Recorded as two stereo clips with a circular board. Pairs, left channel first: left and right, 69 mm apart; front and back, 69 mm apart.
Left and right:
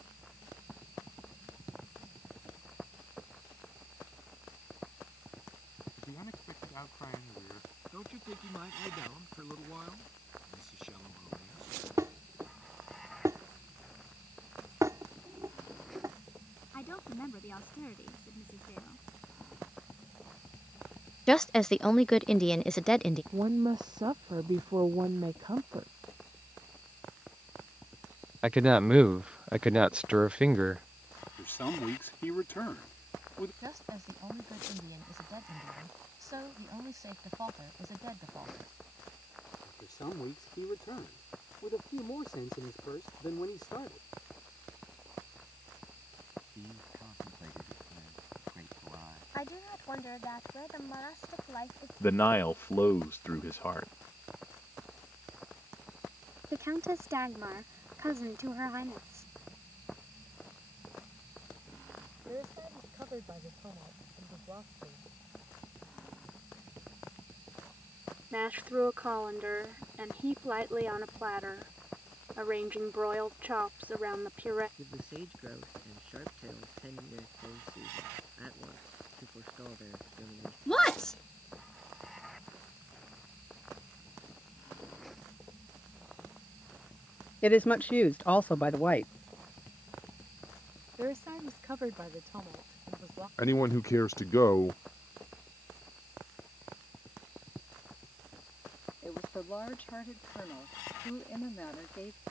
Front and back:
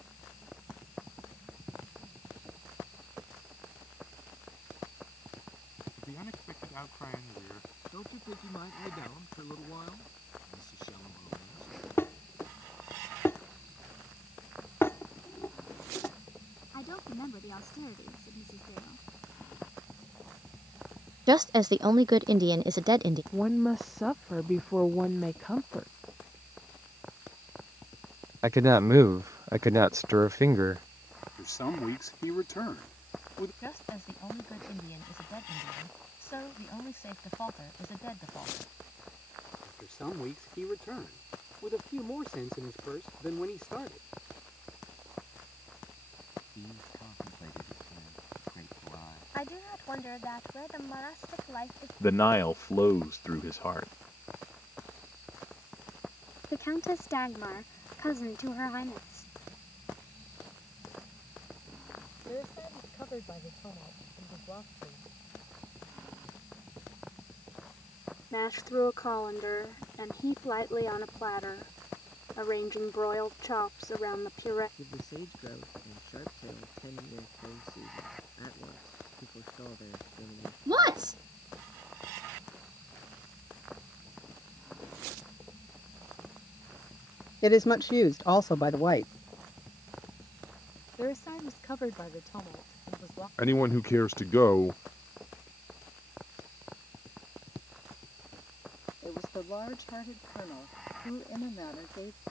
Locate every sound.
6.0 s a man speaking: 55° left
7.9 s a man speaking: 5° right
12.0 s dishes clattering: 50° right
16.7 s a woman speaking: 25° left
21.3 s a woman speaking: 170° left
23.3 s a woman speaking: 90° right
28.4 s a man speaking: 160° right
31.4 s a man speaking: 30° left
33.6 s a woman speaking: 55° right
39.6 s a man speaking: 80° left
46.5 s a man speaking: 35° right
49.3 s a woman speaking: 50° left
52.0 s a man speaking: 40° left
56.5 s a woman speaking: 45° right
62.3 s a woman speaking: 45° right
68.3 s a woman speaking: 25° right
74.8 s a man speaking: 15° right
80.7 s a woman speaking: 170° left
87.4 s a woman speaking: 20° left
91.0 s a woman speaking: 40° right
93.4 s a man speaking: 50° left
99.0 s a woman speaking: 25° left